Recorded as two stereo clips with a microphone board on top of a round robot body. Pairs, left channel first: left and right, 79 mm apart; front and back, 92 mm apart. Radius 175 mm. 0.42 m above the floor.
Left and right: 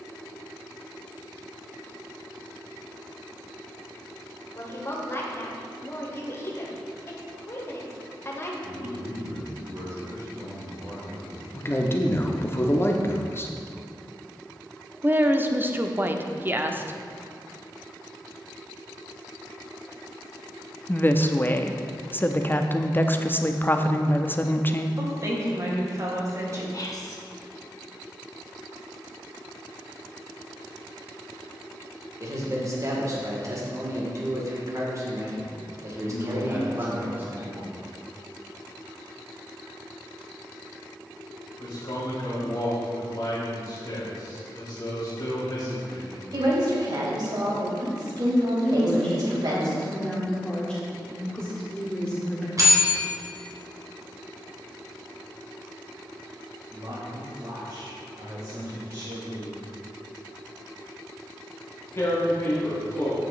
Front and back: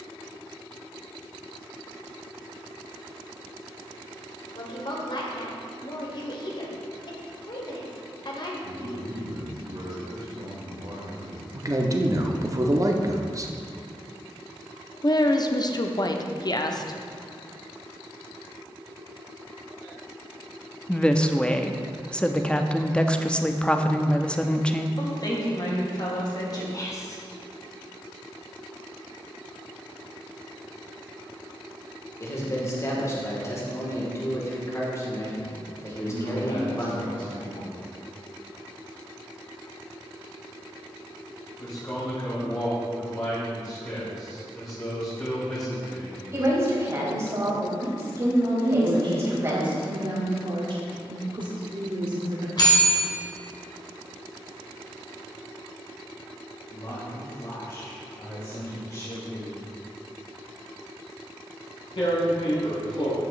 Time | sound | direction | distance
4.5 | a woman speaking | 35° left | 2.5 m
8.6 | a man speaking | 140° right | 4 m
11.5 | a man speaking | 140° left | 1.1 m
15.0 | a woman speaking | 30° right | 1.1 m
20.9 | a woman speaking | 70° left | 0.9 m
25.0 | a woman speaking | 45° right | 3 m
26.7 | whispering | 55° left | 2 m
32.2 | a man speaking | 50° right | 2.5 m
36.0 | a man speaking | 25° right | 4 m
41.6 | a man speaking | 65° left | 3.5 m
46.3 | a woman speaking | 120° right | 3.5 m
48.6 | a woman speaking | 170° left | 1.6 m
52.6 | a bell | 40° right | 3 m
56.7 | a man speaking | 50° right | 3 m
62.0 | tearing paper | 30° left | 3 m